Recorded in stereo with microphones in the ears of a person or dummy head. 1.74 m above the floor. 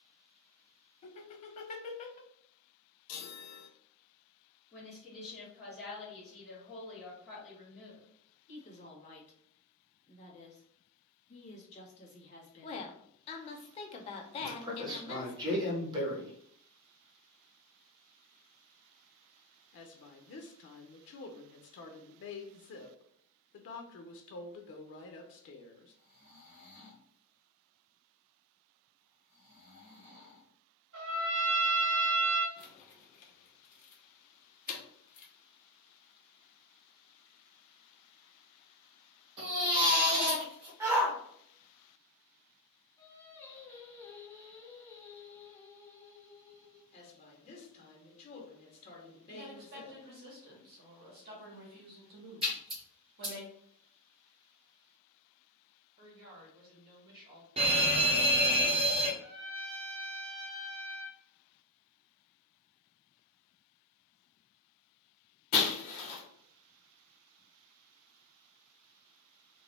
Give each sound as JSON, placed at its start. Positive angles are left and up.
{"t": 1.0, "sound": "laughter", "side_deg": 30, "distance_m": 0.6}
{"t": 3.1, "sound": "a chime", "side_deg": 80, "distance_m": 0.7}
{"t": 4.7, "sound": "a woman speaking", "side_deg": 0, "distance_m": 1.7}
{"t": 8.5, "sound": "a woman speaking", "side_deg": 40, "distance_m": 1.8}
{"t": 12.6, "sound": "a woman speaking", "side_deg": 35, "distance_m": 0.6}
{"t": 14.4, "sound": "a man speaking", "side_deg": -20, "distance_m": 1.5}
{"t": 19.7, "sound": "a woman speaking", "side_deg": 55, "distance_m": 0.6}
{"t": 26.0, "sound": "snoring", "side_deg": -25, "distance_m": 1.9}
{"t": 30.9, "sound": "a trumpet", "side_deg": -70, "distance_m": 0.8}
{"t": 32.6, "sound": "keys jangling", "side_deg": 45, "distance_m": 1.1}
{"t": 39.4, "sound": "a baby crying", "side_deg": -30, "distance_m": 1.6}
{"t": 40.8, "sound": "a shout", "side_deg": -15, "distance_m": 0.5}
{"t": 43.0, "sound": "singing", "side_deg": 15, "distance_m": 2.0}
{"t": 46.9, "sound": "a woman speaking", "side_deg": 40, "distance_m": 1.4}
{"t": 49.3, "sound": "a woman speaking", "side_deg": -45, "distance_m": 1.0}
{"t": 52.4, "sound": "a splash", "side_deg": 0, "distance_m": 1.9}
{"t": 56.0, "sound": "a woman speaking", "side_deg": -20, "distance_m": 1.9}
{"t": 57.6, "sound": "a fire alarm", "side_deg": -25, "distance_m": 0.9}
{"t": 59.2, "sound": "a trumpet", "side_deg": -70, "distance_m": 0.5}
{"t": 65.5, "sound": "breaking glass", "side_deg": 45, "distance_m": 1.7}